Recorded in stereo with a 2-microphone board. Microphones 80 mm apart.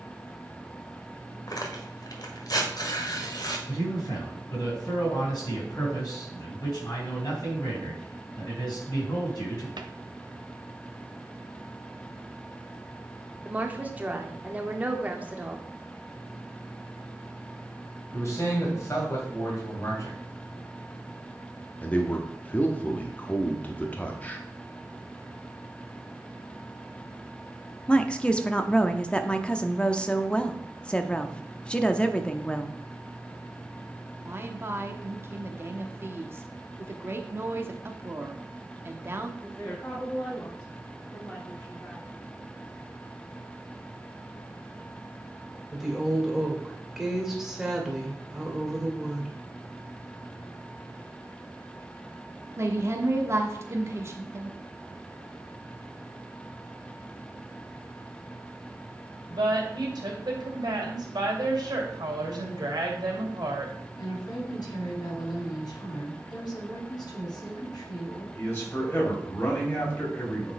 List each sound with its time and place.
1.5 s tearing paper: 55° left (ahead or behind), 1.4 m
3.7 s a man speaking: 55° left (ahead or behind), 4 m
9.8 s a cupboard door: 85° right, 0.7 m
13.4 s a woman speaking: 20° right (ahead or behind), 1.0 m
18.1 s a man speaking: 35° left (ahead or behind), 2.5 m
21.8 s a man speaking: 20° left (ahead or behind), 0.8 m
27.9 s a woman speaking: 15° left (ahead or behind), 0.6 m
34.2 s a woman speaking: 30° right (ahead or behind), 0.8 m
39.4 s a woman speaking: 45° left (ahead or behind), 4 m
45.7 s a woman speaking: 5° right (ahead or behind), 1.9 m
52.6 s a woman speaking: 40° right (ahead or behind), 1.1 m
59.3 s a woman speaking: 65° right (ahead or behind), 2.5 m
64.0 s a woman speaking: 65° left (ahead or behind), 3.5 m
68.3 s a man speaking: 30° left (ahead or behind), 3.5 m